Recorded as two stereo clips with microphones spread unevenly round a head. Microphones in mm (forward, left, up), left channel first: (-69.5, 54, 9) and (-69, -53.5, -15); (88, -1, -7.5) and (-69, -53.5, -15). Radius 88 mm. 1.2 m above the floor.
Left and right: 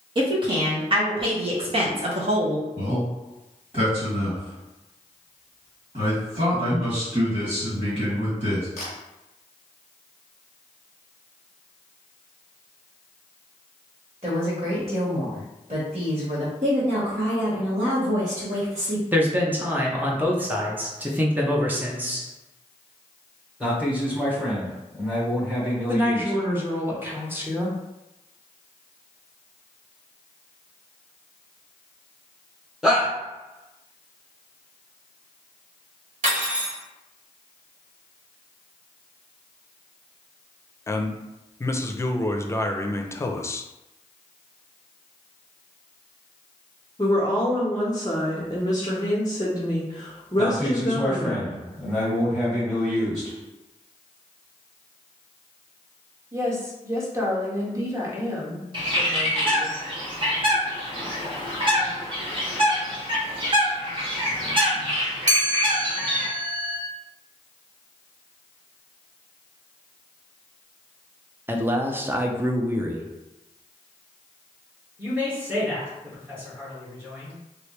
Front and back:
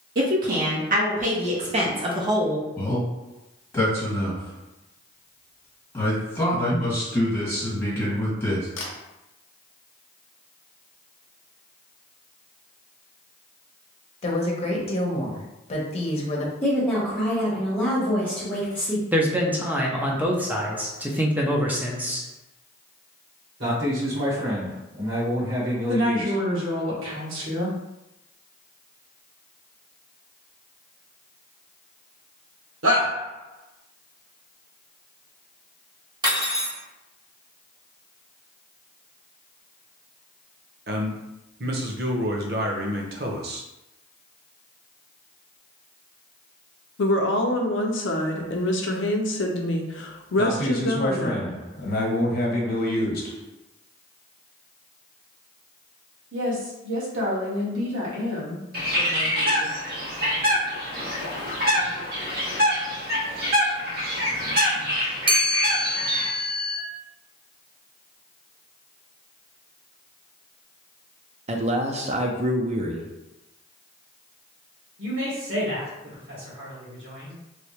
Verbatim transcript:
If you can, I will pay the expense of the whole. Well, that's enough. I thought I must do this and begin with this. There was a great deal more, but these were the... David now cried out in a loud voice to wake the sleep. There's been time on both sides to think them over since. Dantes is my friend, and I won't have him... The night orders are all that counts here. Ah! And Missus Gilroy's diary may tell us. We were all on one side, and Mister Haynes said to me, "Rest is my friend, and I won't have him ill-used." Yes, yes, darling, indeed I am. At last I grew weary. You may say that, the professor heartily rejoined.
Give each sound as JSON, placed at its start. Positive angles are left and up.
{"t": 0.1, "sound": "a woman speaking", "azimuth_deg": -130, "distance_m": 1.6}
{"t": 2.8, "sound": "a man speaking", "azimuth_deg": -55, "distance_m": 1.9}
{"t": 8.8, "sound": "a camera shutter", "azimuth_deg": 35, "distance_m": 0.8}
{"t": 14.2, "sound": "a woman speaking", "azimuth_deg": -35, "distance_m": 1.0}
{"t": 16.6, "sound": "a woman speaking", "azimuth_deg": -65, "distance_m": 1.0}
{"t": 19.1, "sound": "a man speaking", "azimuth_deg": -95, "distance_m": 0.6}
{"t": 23.6, "sound": "a man speaking", "azimuth_deg": -160, "distance_m": 1.2}
{"t": 25.9, "sound": "a woman speaking", "azimuth_deg": -160, "distance_m": 1.2}
{"t": 32.8, "sound": "a shout", "azimuth_deg": -175, "distance_m": 1.0}
{"t": 36.2, "sound": "cutlery clinking", "azimuth_deg": -100, "distance_m": 1.5}
{"t": 40.9, "sound": "a man speaking", "azimuth_deg": 160, "distance_m": 0.6}
{"t": 47.0, "sound": "a woman speaking", "azimuth_deg": 15, "distance_m": 0.6}
{"t": 50.4, "sound": "a man speaking", "azimuth_deg": -5, "distance_m": 0.9}
{"t": 56.3, "sound": "a woman speaking", "azimuth_deg": -155, "distance_m": 1.5}
{"t": 58.7, "sound": "a bird", "azimuth_deg": -130, "distance_m": 1.5}
{"t": 65.3, "sound": "a chime", "azimuth_deg": -100, "distance_m": 1.0}
{"t": 71.5, "sound": "a man speaking", "azimuth_deg": -135, "distance_m": 0.5}
{"t": 75.0, "sound": "a man speaking", "azimuth_deg": -155, "distance_m": 1.5}